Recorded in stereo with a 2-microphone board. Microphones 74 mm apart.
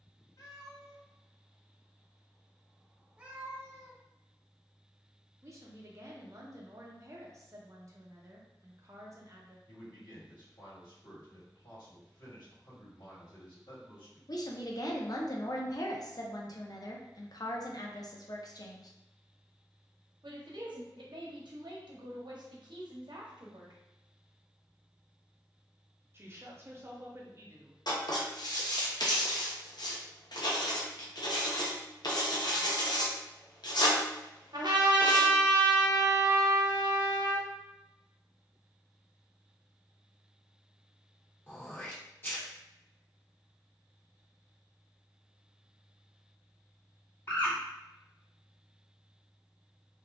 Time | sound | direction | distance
0.4 | a cat meowing | 55° left (ahead or behind) | 1.6 m
5.4 | a woman speaking | 45° right (ahead or behind) | 0.7 m
9.7 | a man speaking | 60° left (ahead or behind) | 1.4 m
14.3 | a woman speaking | 55° left (ahead or behind) | 0.6 m
20.2 | a woman speaking | 80° right | 0.9 m
26.1 | a woman speaking | 35° right (ahead or behind) | 0.8 m
27.9 | writing | 65° left (ahead or behind) | 0.7 m
34.5 | a trumpet | 70° right (ahead or behind) | 0.7 m
41.5 | throat clearing | 30° left (ahead or behind) | 0.9 m
47.3 | a bird | 35° left (ahead or behind) | 1.5 m